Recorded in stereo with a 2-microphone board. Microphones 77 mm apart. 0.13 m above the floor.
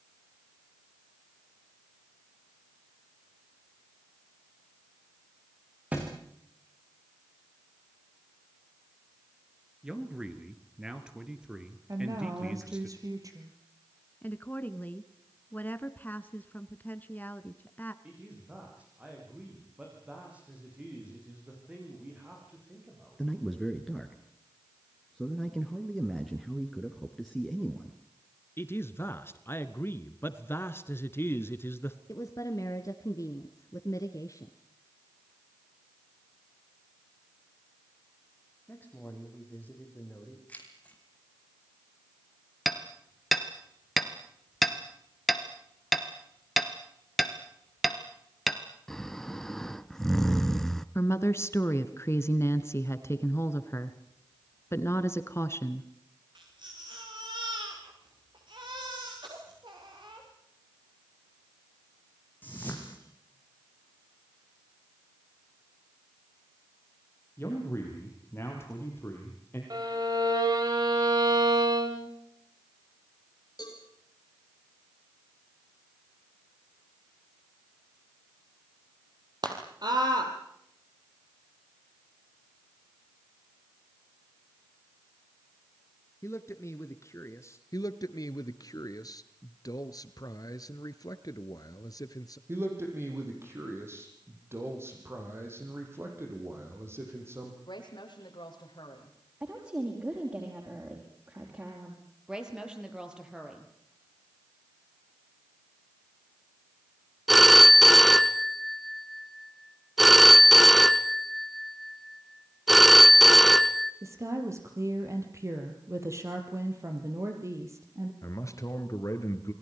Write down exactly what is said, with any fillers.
Young Greeley, now twenty-three, and, and deeply interested his future. And accordingly, whatever passes from potentiality to act. It is vast, I agree, but vast as it is, it is the thing we have to think about. The night was very dark, so that I can hardly imagine how he could have hoped to see anyone. It is vast, I agree, but vast as it is, it is the... It was but a marriage of convenience with mitigation. Next morning, we visited the noted... Her mother's story of Crazy Nancy had taken hold of her, but not as a caution. Young Greeley, now twenty-three, and... Ah! He looked at me with a curious... He looked at me with a curious, dull surprise and reflected a while as if in... Some, he looked at me with a curious, dull surprise and reflected a while as if in some... Grace motioned the girls to hurry. I don't see any good in getting up early, cried Caroline. Grace motioned the girls to hurry. The sky was clear and pure, with a sharp wind from the northeast, and I must tell him to write in good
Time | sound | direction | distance
5.9 | a thud | 15° right (ahead or behind) | 7 m
9.8 | a man speaking | 10° right (ahead or behind) | 2.5 m
11.9 | a woman speaking | 45° right (ahead or behind) | 4.5 m
14.2 | a woman speaking | 20° left (ahead or behind) | 1.3 m
18.0 | a man speaking | 15° right (ahead or behind) | 9.5 m
23.2 | a man speaking | centre (ahead or behind) | 2.0 m
28.6 | a man speaking | 30° left (ahead or behind) | 1.6 m
32.1 | a woman speaking | 45° left (ahead or behind) | 1.5 m
38.7 | a man speaking | 25° left (ahead or behind) | 6.5 m
40.5 | keys jangling | 20° left (ahead or behind) | 3.5 m
42.6 | hammering | centre (ahead or behind) | 1.9 m
48.9 | snoring | 5° left (ahead or behind) | 0.9 m
51.0 | a woman speaking | 35° left (ahead or behind) | 1.7 m
56.4 | a baby crying | 80° right | 8 m
62.4 | a whoosh | 25° left (ahead or behind) | 6 m
67.4 | a man speaking | 30° left (ahead or behind) | 5 m
69.7 | a violin | 55° right (ahead or behind) | 4 m
73.6 | a cowbell | 55° left (ahead or behind) | 9 m
79.4 | a scream | 60° right (ahead or behind) | 5 m
86.2 | a man speaking | 35° left (ahead or behind) | 1.4 m
87.7 | a man speaking | 50° left (ahead or behind) | 1.8 m
92.5 | a man speaking | 30° right (ahead or behind) | 7 m
97.7 | a woman speaking | 70° left (ahead or behind) | 6 m
99.4 | a woman speaking | 25° right (ahead or behind) | 5 m
102.3 | a woman speaking | 10° right (ahead or behind) | 4 m
107.3 | a phone ringing | centre (ahead or behind) | 0.9 m
114.0 | a woman speaking | 40° right (ahead or behind) | 4.5 m
118.2 | a man speaking | 40° left (ahead or behind) | 2.5 m